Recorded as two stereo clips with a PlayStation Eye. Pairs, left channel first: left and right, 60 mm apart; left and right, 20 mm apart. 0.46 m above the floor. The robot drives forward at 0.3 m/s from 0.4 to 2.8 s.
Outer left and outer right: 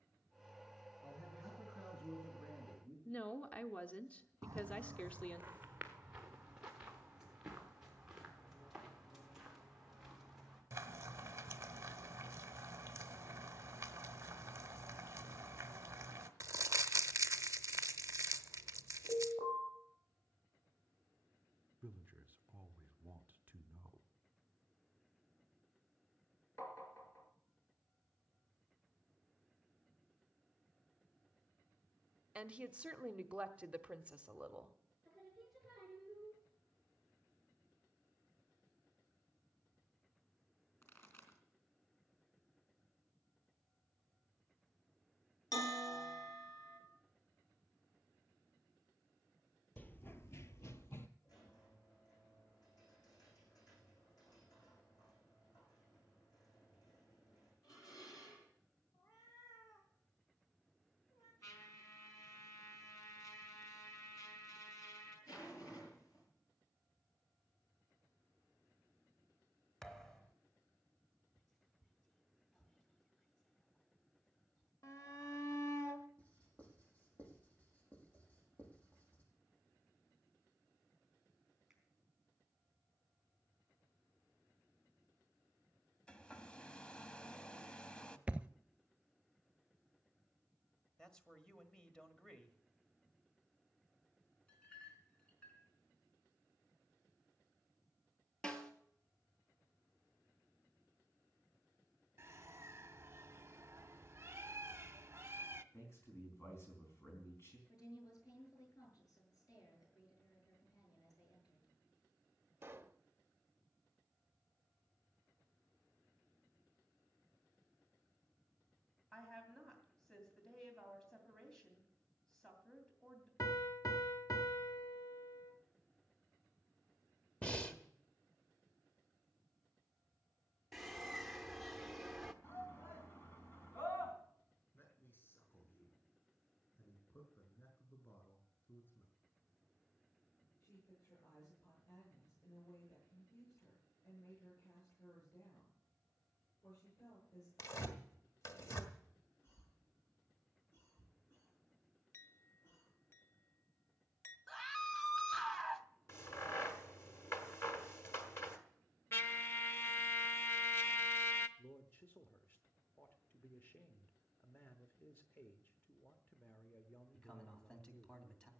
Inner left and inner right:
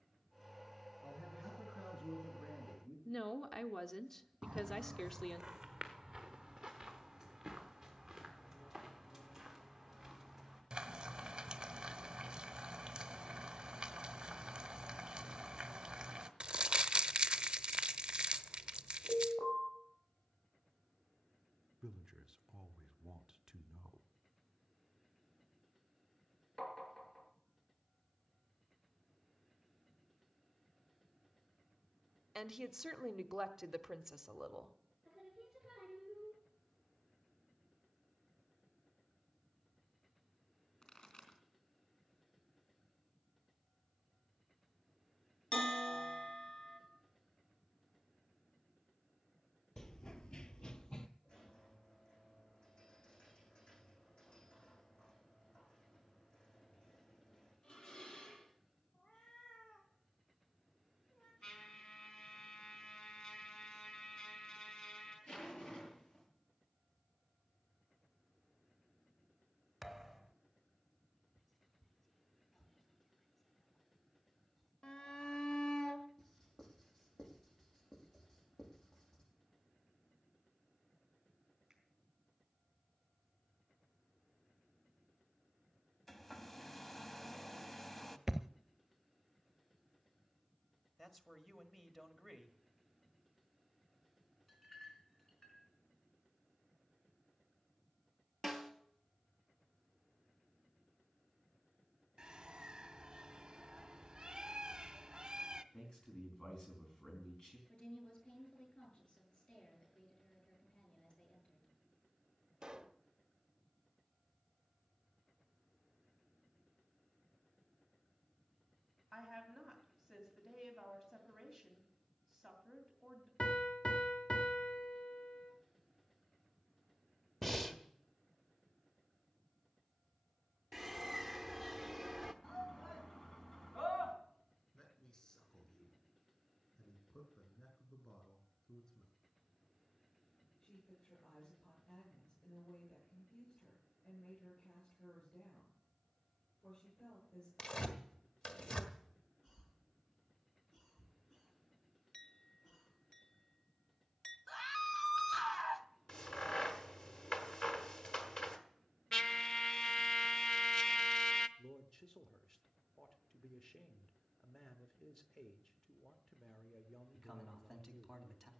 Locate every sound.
1.0 s a man speaking: 5° left (ahead or behind), 5 m
3.0 s a woman speaking: 20° left (ahead or behind), 0.7 m
4.4 s footsteps: 60° right (ahead or behind), 0.8 m; by 10.6 s 5° right (ahead or behind), 7 m
10.7 s frying: 50° right (ahead or behind), 1.1 m
16.4 s crumpling: 55° right (ahead or behind), 0.6 m
19.1 s an alarm: 60° left (ahead or behind), 7 m
21.8 s a man speaking: 30° right (ahead or behind), 0.8 m
26.6 s tapping: 55° left (ahead or behind), 3 m
32.4 s a woman speaking: 20° right (ahead or behind), 0.8 m
35.0 s singing: centre (ahead or behind), 5.5 m
40.8 s a pop: 45° left (ahead or behind), 3.5 m
45.5 s a bell: 70° left (ahead or behind), 2.5 m
49.8 s running footsteps: 30° left (ahead or behind), 0.8 m; by 51.1 s 40° left (ahead or behind), 0.9 m
51.2 s a squeak: 90° left, 9.5 m
57.6 s dishes clattering: 85° left, 9 m
58.9 s a cat meowing: 75° left (ahead or behind), 6 m
61.4 s a trumpet: 60° left (ahead or behind), 5 m
65.3 s a zipper: 75° left (ahead or behind), 7.5 m
69.8 s a thud: 10° left (ahead or behind), 1.2 m
71.4 s whispering: 25° left (ahead or behind), 1.7 m
74.8 s a shout: 60° left (ahead or behind), 1.5 m
76.2 s writing: 25° left (ahead or behind), 5.5 m
81.7 s a finger snap: 10° right (ahead or behind), 4.5 m
86.1 s a hair dryer: 20° left (ahead or behind), 0.7 m
88.3 s a thud: 20° right (ahead or behind), 0.5 m
91.0 s a man speaking: 15° left (ahead or behind), 1.7 m
94.5 s a clink: 15° left (ahead or behind), 3.5 m
98.4 s a snare drum: 15° left (ahead or behind), 1.8 m
102.2 s a bird: 50° right (ahead or behind), 0.6 m
105.7 s a man speaking: 45° left (ahead or behind), 4 m
107.7 s a woman speaking: 80° left, 7.5 m
112.6 s a pop: 40° right (ahead or behind), 0.6 m
119.1 s a woman speaking: 10° left (ahead or behind), 3 m
123.4 s a piano: 75° left (ahead or behind), 1.2 m
127.4 s breathing: 20° left (ahead or behind), 1.5 m
130.7 s a bird: centre (ahead or behind), 1.1 m
132.4 s a shout: 40° left (ahead or behind), 3.5 m
134.7 s a man speaking: 35° left (ahead or behind), 6 m
140.6 s a woman speaking: 65° left (ahead or behind), 8 m
147.6 s tearing paper: 60° left (ahead or behind), 1.5 m
149.4 s a cough: 35° left (ahead or behind), 4.5 m
152.1 s a clink: 45° left (ahead or behind), 0.9 m
154.5 s a scream: 5° left (ahead or behind), 1.0 m
156.1 s a crack: 50° left (ahead or behind), 1.5 m
159.1 s a trumpet: 35° left (ahead or behind), 0.5 m
161.6 s a man speaking: 30° left (ahead or behind), 0.9 m
167.1 s a man speaking: 15° left (ahead or behind), 3 m